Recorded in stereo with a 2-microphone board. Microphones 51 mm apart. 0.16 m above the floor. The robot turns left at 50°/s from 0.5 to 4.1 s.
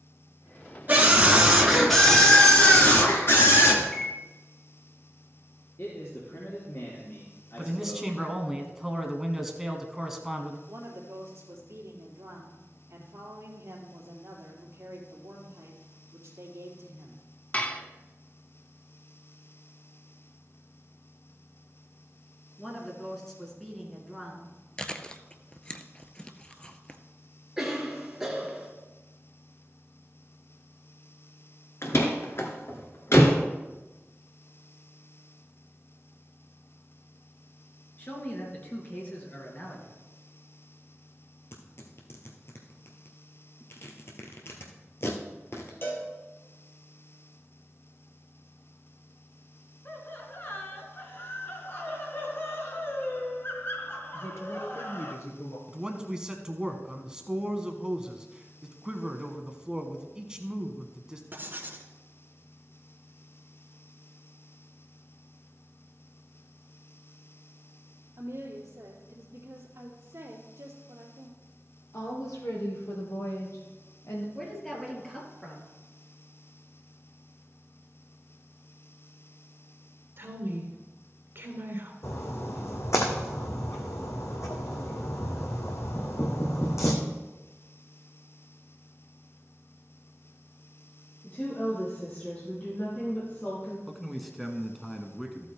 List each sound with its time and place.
0.9 s a scream: 130° right, 3 m; by 3.7 s 85° left, 3 m
3.8 s a microwave: 20° left (ahead or behind), 1.6 m; by 4.2 s 10° left (ahead or behind), 1.6 m
5.8 s a man speaking: 60° left (ahead or behind), 3 m
7.6 s a man speaking: 5° right (ahead or behind), 1.2 m
10.7 s a woman speaking: 65° right (ahead or behind), 3 m
17.5 s dishes clattering: 30° left (ahead or behind), 0.7 m
22.6 s a woman speaking: 5° left (ahead or behind), 1.9 m
24.8 s chewing: 20° left (ahead or behind), 0.6 m
27.6 s a cough: 5° right (ahead or behind), 2.5 m
31.8 s a door slam: 55° left (ahead or behind), 1.4 m
38.0 s a man speaking: 35° left (ahead or behind), 2.5 m
41.5 s tearing paper: 55° left (ahead or behind), 1.6 m
45.8 s a cowbell: 45° left (ahead or behind), 2.5 m
49.9 s laughter: 45° left (ahead or behind), 1.9 m
54.1 s a man speaking: 65° left (ahead or behind), 2 m
55.7 s a man speaking: 15° right (ahead or behind), 1.0 m
61.3 s writing: 45° right (ahead or behind), 1.1 m
68.2 s a woman speaking: 65° right (ahead or behind), 3 m
71.9 s a woman speaking: 70° left (ahead or behind), 3 m
74.3 s a woman speaking: 10° left (ahead or behind), 3.5 m
80.2 s a woman speaking: 50° right (ahead or behind), 1.9 m
82.0 s a splash: 70° left (ahead or behind), 1.9 m
85.9 s knocking: 50° left (ahead or behind), 2.0 m
91.2 s a woman speaking: 30° left (ahead or behind), 4.5 m
93.9 s a man speaking: centre (ahead or behind), 1.2 m